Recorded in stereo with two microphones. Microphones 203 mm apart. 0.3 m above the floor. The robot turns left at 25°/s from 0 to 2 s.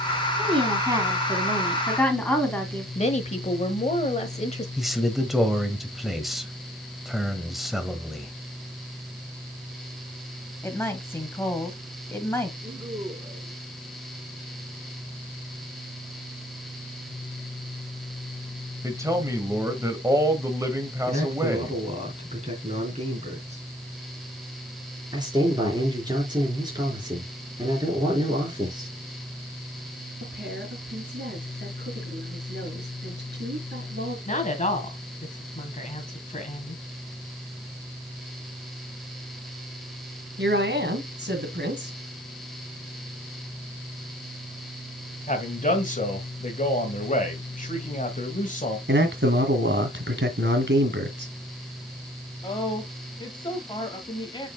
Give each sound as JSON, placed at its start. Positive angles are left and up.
{"t": 0.4, "sound": "a woman speaking", "azimuth_deg": -150, "distance_m": 2.5}
{"t": 3.0, "sound": "a woman speaking", "side_deg": 30, "distance_m": 1.0}
{"t": 4.8, "sound": "a man speaking", "side_deg": 0, "distance_m": 1.2}
{"t": 10.6, "sound": "a woman speaking", "side_deg": 10, "distance_m": 1.6}
{"t": 12.6, "sound": "a woman speaking", "side_deg": -20, "distance_m": 3.0}
{"t": 18.8, "sound": "a man speaking", "side_deg": -15, "distance_m": 1.2}
{"t": 21.1, "sound": "a man speaking", "side_deg": -30, "distance_m": 3.5}
{"t": 25.1, "sound": "a man speaking", "side_deg": -20, "distance_m": 4.0}
{"t": 30.2, "sound": "a woman speaking", "side_deg": -55, "distance_m": 4.5}
{"t": 34.3, "sound": "a woman speaking", "side_deg": 35, "distance_m": 1.9}
{"t": 40.4, "sound": "a woman speaking", "side_deg": -55, "distance_m": 2.0}
{"t": 45.3, "sound": "a man speaking", "side_deg": 35, "distance_m": 1.9}
{"t": 48.9, "sound": "a man speaking", "side_deg": -55, "distance_m": 1.9}
{"t": 52.4, "sound": "a woman speaking", "side_deg": 20, "distance_m": 1.3}